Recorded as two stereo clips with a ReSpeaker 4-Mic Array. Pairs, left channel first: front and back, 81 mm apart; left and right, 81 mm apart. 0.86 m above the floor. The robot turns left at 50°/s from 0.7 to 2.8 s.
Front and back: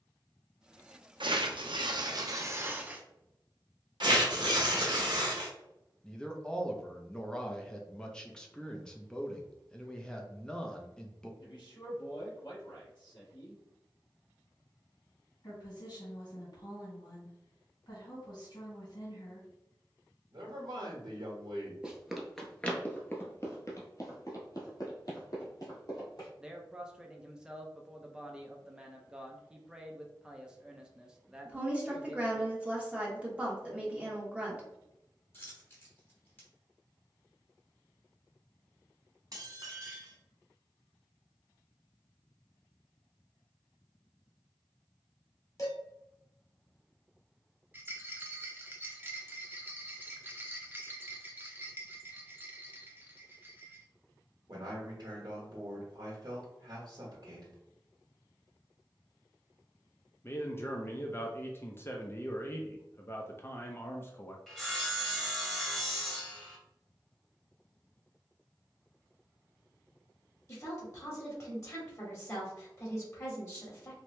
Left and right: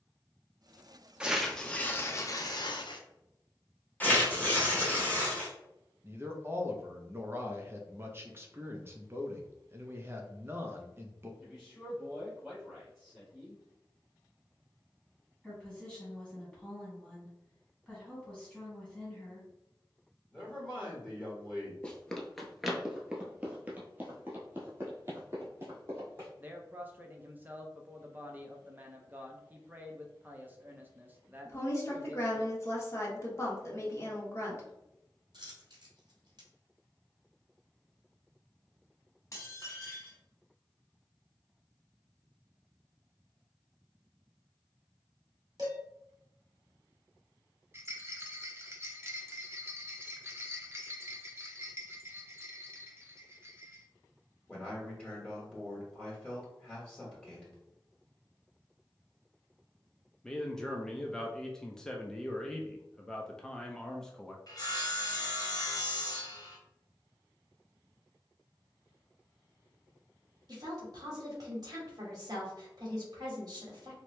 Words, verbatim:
Neither Oliver nor I had much experience in boating, and we had none in boat. To be sure, boy, quite right, said he. Her position was an appalling one, but hope was strong within her. Never mind the young lady. There, prostrating himself before the body of the man of God, he prayed with pious earnestness that... The pony struck the ground on its left side with a bump that made the animal grunt. When I returned on board, I felt half suffocated. Made in Germany about eighteen seventy or eighty, about the time arms collected. She felt a positive contempt for herself that his presence should affect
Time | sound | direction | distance
1.2 | tearing paper | 170° right | 0.6 m
4.0 | tearing paper | 160° left | 1.1 m
6.0 | a man speaking | 70° right | 0.6 m
11.4 | a man speaking | 5° right | 1.8 m
15.4 | a woman speaking | straight ahead | 1.6 m
20.3 | a man speaking | 170° left | 1.3 m
21.8 | running footsteps | 130° left | 0.8 m
26.4 | a man speaking | 115° right | 0.6 m
31.4 | a woman speaking | 115° left | 1.1 m
35.3 | a dropped coin | 65° right | 1.2 m
39.3 | dishes clattering | 140° left | 1.0 m
45.6 | dishes clattering | 50° right | 1.5 m
47.7 | a rattle | 130° right | 0.8 m
54.5 | a man speaking | 175° left | 1.3 m
60.2 | a man speaking | 15° left | 0.5 m
64.5 | sawing | 90° left | 1.2 m
70.5 | a woman speaking | 55° right | 1.8 m